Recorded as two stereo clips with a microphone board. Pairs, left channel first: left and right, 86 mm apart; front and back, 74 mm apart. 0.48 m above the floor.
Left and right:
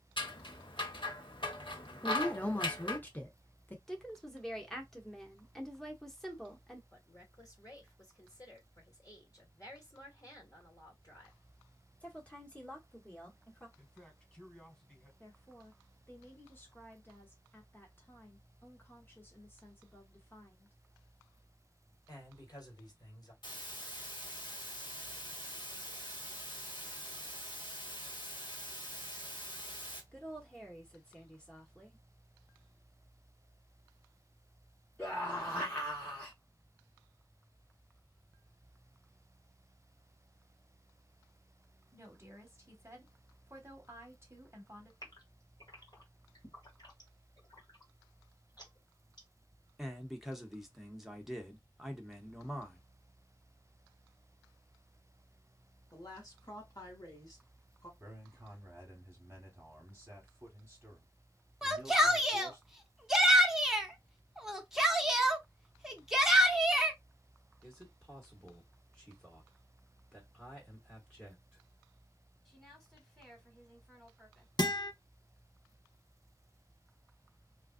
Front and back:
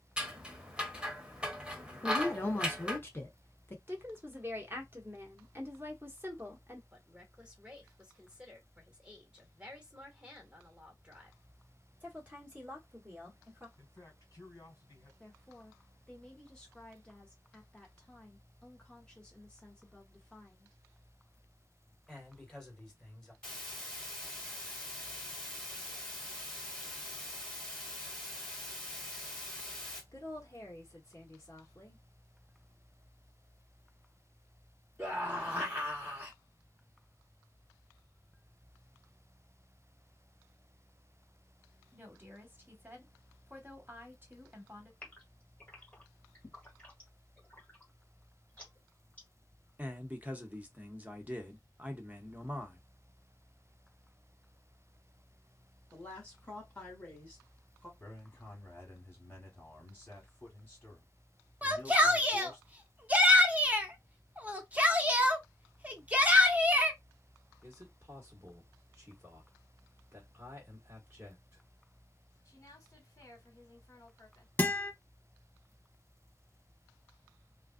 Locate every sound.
0.2 s scissors: 105° left, 0.7 m
2.0 s a woman speaking: 35° left, 0.8 m
3.9 s a woman speaking: 170° left, 0.9 m
6.9 s a woman speaking: 105° left, 1.4 m
12.0 s a woman speaking: 145° left, 1.4 m
13.8 s a man speaking: 15° left, 1.8 m
15.2 s a woman speaking: 65° left, 0.9 m
22.1 s a man speaking: 80° left, 1.9 m
23.4 s a hiss: 80° left, 1.7 m
30.1 s a woman speaking: 15° left, 1.1 m
35.0 s a scream: 135° left, 1.3 m
41.9 s a woman speaking: 135° right, 1.0 m
45.0 s a gasp: 65° left, 1.5 m
49.8 s a man speaking: 170° right, 0.7 m
55.9 s a woman speaking: 65° left, 1.8 m
58.0 s a man speaking: 45° right, 1.4 m
61.6 s a shout: 165° right, 0.7 m
67.6 s a man speaking: 165° left, 1.1 m
72.5 s a woman speaking: 10° left, 1.7 m
74.6 s a guitar: 60° left, 0.7 m